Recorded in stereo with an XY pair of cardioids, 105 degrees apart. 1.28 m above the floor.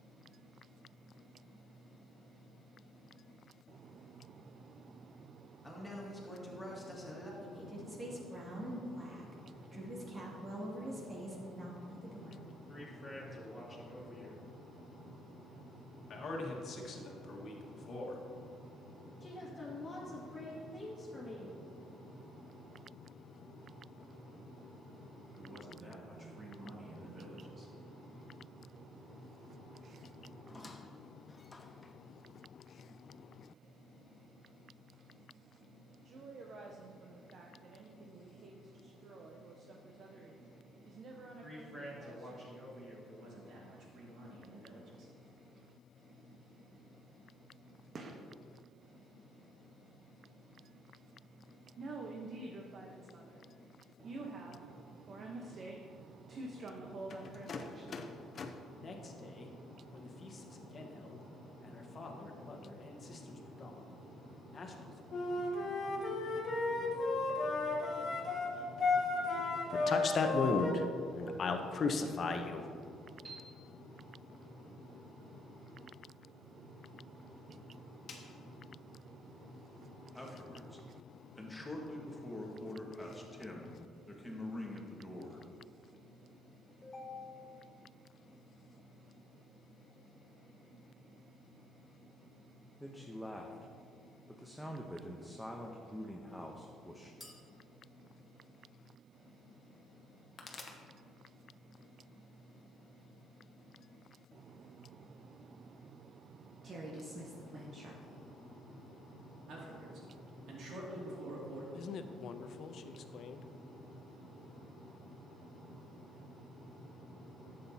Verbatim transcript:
Oh no, he's going to roast us. He painted his face brown and black, drew his cap well over his face, and knocked at the door. Three friends are watching over you. I already had six of them per week before. She has done lots of great things for me. There wasn't that much free money in the villages. Joy arising from the fact that anything we hate is destroyed or suffers other injury is never on our Three friends are watching over you. There wasn't that much free money in the villages. No, indeed, replied his mother. You have, or a mistake, too strong a hold on her affection. Next day, when the feast was again held, and her father, mother, and sisters were gone, Ash was But touch that wound, and I'll crucify you. Afterwards, and shortly before a quarter past ten, there came a ring at the door. Then she laughed, but the sound of it in the silent, brooding house was Terry dismissed the plan sharply. Afterwards, and shortly before a quarter... Isn't it wonderful, she exclaimed.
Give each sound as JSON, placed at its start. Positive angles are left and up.
{"t": 5.6, "sound": "a man speaking", "azimuth_deg": 10, "distance_m": 2.5}
{"t": 7.4, "sound": "a woman speaking", "azimuth_deg": -35, "distance_m": 2.5}
{"t": 12.7, "sound": "a man speaking", "azimuth_deg": 15, "distance_m": 3.0}
{"t": 16.1, "sound": "a man speaking", "azimuth_deg": 55, "distance_m": 1.5}
{"t": 19.2, "sound": "a woman speaking", "azimuth_deg": 20, "distance_m": 2.0}
{"t": 25.4, "sound": "a man speaking", "azimuth_deg": -35, "distance_m": 2.5}
{"t": 30.5, "sound": "a squeak", "azimuth_deg": 20, "distance_m": 0.9}
{"t": 36.0, "sound": "a woman speaking", "azimuth_deg": -55, "distance_m": 0.7}
{"t": 41.4, "sound": "a man speaking", "azimuth_deg": -40, "distance_m": 3.5}
{"t": 43.1, "sound": "a man speaking", "azimuth_deg": -65, "distance_m": 3.0}
{"t": 48.0, "sound": "a gunshot", "azimuth_deg": -50, "distance_m": 1.1}
{"t": 51.8, "sound": "a woman speaking", "azimuth_deg": -50, "distance_m": 0.9}
{"t": 57.1, "sound": "a rattle", "azimuth_deg": 45, "distance_m": 0.6}
{"t": 58.7, "sound": "a man speaking", "azimuth_deg": 35, "distance_m": 1.3}
{"t": 65.1, "sound": "a flute", "azimuth_deg": 55, "distance_m": 1.8}
{"t": 69.7, "sound": "a man speaking", "azimuth_deg": 45, "distance_m": 0.8}
{"t": 73.2, "sound": "a piano", "azimuth_deg": -30, "distance_m": 3.0}
{"t": 78.1, "sound": "a snare drum", "azimuth_deg": 60, "distance_m": 1.4}
{"t": 80.2, "sound": "a man speaking", "azimuth_deg": 10, "distance_m": 1.6}
{"t": 86.8, "sound": "a ringtone", "azimuth_deg": 25, "distance_m": 2.0}
{"t": 92.8, "sound": "a man speaking", "azimuth_deg": 0, "distance_m": 0.7}
{"t": 97.2, "sound": "a clink", "azimuth_deg": 10, "distance_m": 1.8}
{"t": 100.4, "sound": "a pop", "azimuth_deg": 35, "distance_m": 1.2}
{"t": 106.6, "sound": "a woman speaking", "azimuth_deg": -45, "distance_m": 1.1}
{"t": 109.5, "sound": "a man speaking", "azimuth_deg": -70, "distance_m": 2.5}
{"t": 111.7, "sound": "a man speaking", "azimuth_deg": 60, "distance_m": 0.6}